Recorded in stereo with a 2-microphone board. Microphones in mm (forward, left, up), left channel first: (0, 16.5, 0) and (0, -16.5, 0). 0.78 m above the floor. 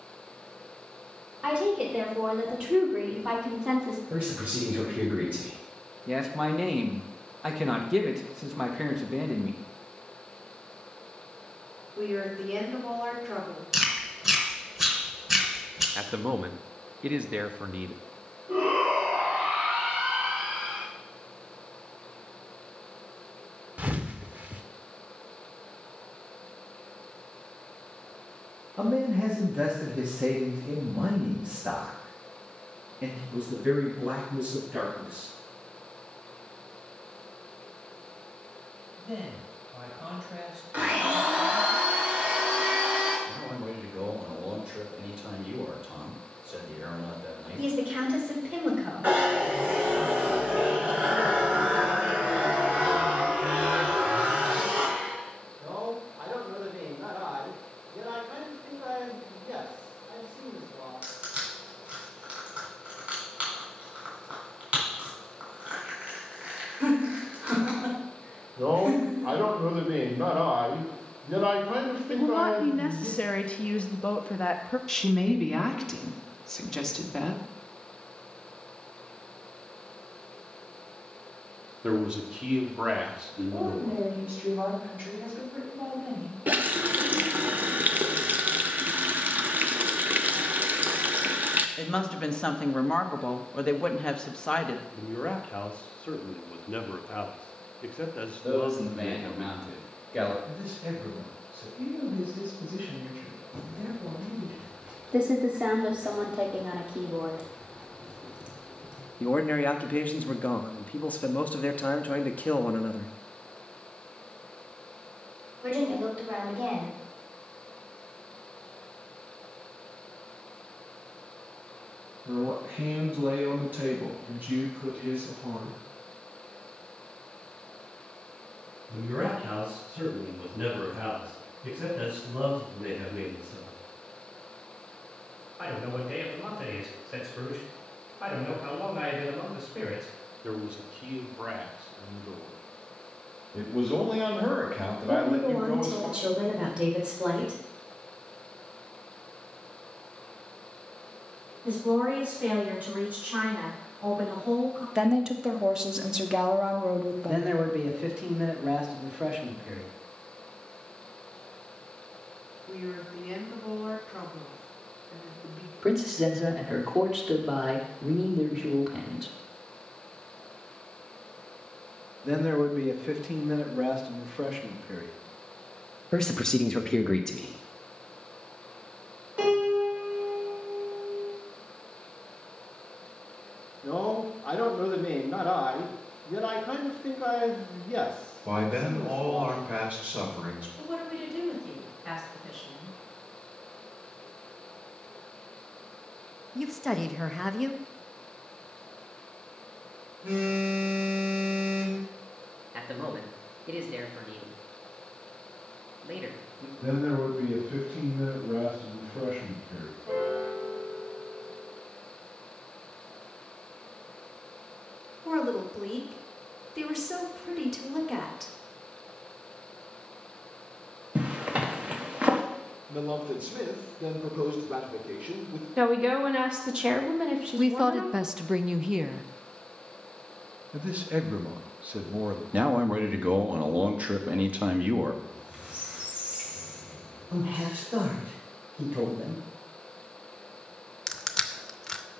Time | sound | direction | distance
1.4 | a woman speaking | 40° right (ahead or behind) | 3 m
4.1 | a man speaking | 65° right (ahead or behind) | 3 m
6.1 | a man speaking | 15° right (ahead or behind) | 1.0 m
12.0 | a woman speaking | 5° right (ahead or behind) | 2.5 m
13.7 | chewing | 10° right (ahead or behind) | 2 m
15.9 | a man speaking | 45° right (ahead or behind) | 0.6 m
18.5 | a shout | 80° right | 3.5 m
23.8 | a thud | 60° right (ahead or behind) | 0.6 m
28.8 | a man speaking | 40° right (ahead or behind) | 1.2 m
33.3 | a man speaking | 40° right (ahead or behind) | 4 m
39.0 | a man speaking | 20° right (ahead or behind) | 3.5 m
40.7 | a blender | 65° right (ahead or behind) | 2.5 m
43.3 | a man speaking | 30° right (ahead or behind) | 3 m
47.6 | a woman speaking | 50° right (ahead or behind) | 2.5 m
49.0 | a zipper | 70° right (ahead or behind) | 5 m
55.6 | a man speaking | 50° right (ahead or behind) | 3 m
61.0 | crushing | 50° right (ahead or behind) | 4 m
66.8 | laughter | 75° right (ahead or behind) | 2.5 m
68.6 | a man speaking | 45° right (ahead or behind) | 2.5 m
72.1 | a woman speaking | 40° left (ahead or behind) | 0.7 m
74.9 | a woman speaking | 10° left (ahead or behind) | 1.0 m
81.8 | a man speaking | 30° right (ahead or behind) | 1.5 m
83.4 | a woman speaking | 70° right (ahead or behind) | 4 m
86.5 | a running tap | 70° right (ahead or behind) | 0.6 m
91.8 | a woman speaking | 25° left (ahead or behind) | 0.8 m
94.9 | a man speaking | 45° left (ahead or behind) | 0.9 m
98.4 | a man speaking | centre (ahead or behind) | 1.8 m
100.5 | a man speaking | 75° right (ahead or behind) | 4 m
101.8 | a woman speaking | 80° right | 4 m
103.5 | typing on a keyboard | 40° right (ahead or behind) | 1.3 m
109.2 | a man speaking | 55° left (ahead or behind) | 0.7 m
115.6 | a woman speaking | 75° right (ahead or behind) | 3.5 m
122.2 | a man speaking | 75° right (ahead or behind) | 5.5 m
128.9 | a man speaking | 50° right (ahead or behind) | 5 m
135.6 | a man speaking | 10° right (ahead or behind) | 2.5 m
140.4 | a man speaking | 40° right (ahead or behind) | 1.7 m
143.5 | a man speaking | centre (ahead or behind) | 1.7 m
145.1 | a woman speaking | 35° right (ahead or behind) | 3 m
151.6 | a woman speaking | 60° right (ahead or behind) | 5 m
154.9 | a woman speaking | 25° right (ahead or behind) | 0.9 m
157.3 | a man speaking | 30° right (ahead or behind) | 1.7 m
162.7 | a woman speaking | 10° left (ahead or behind) | 1.8 m
165.8 | a man speaking | 20° right (ahead or behind) | 1.8 m
172.2 | a man speaking | 15° right (ahead or behind) | 1.2 m
176.1 | a man speaking | 20° left (ahead or behind) | 0.7 m
179.4 | a piano | 60° right (ahead or behind) | 2.5 m
183.8 | a man speaking | 25° left (ahead or behind) | 1.0 m
188.4 | a man speaking | 55° right (ahead or behind) | 3 m
190.8 | a woman speaking | 15° right (ahead or behind) | 3 m
196.6 | a woman speaking | 5° left (ahead or behind) | 0.6 m
200.2 | a phone buzzing | 75° right (ahead or behind) | 2.5 m
202.7 | a man speaking | 45° right (ahead or behind) | 1.5 m
206.8 | a man speaking | 65° right (ahead or behind) | 4 m
210.1 | a piano | 80° right | 3 m
215.2 | a woman speaking | 5° right (ahead or behind) | 1.7 m
221.2 | a zipper | 45° right (ahead or behind) | 1.0 m
222.9 | a man speaking | 50° right (ahead or behind) | 1.7 m
225.8 | a woman speaking | 30° right (ahead or behind) | 1.1 m
227.6 | a woman speaking | 25° right (ahead or behind) | 0.5 m
230.7 | a man speaking | 50° right (ahead or behind) | 0.9 m
232.5 | a man speaking | 50° right (ahead or behind) | 0.8 m
235.2 | a squeak | 35° right (ahead or behind) | 1.6 m
237.3 | a man speaking | 80° right | 3 m
241.1 | crushing | 20° left (ahead or behind) | 0.6 m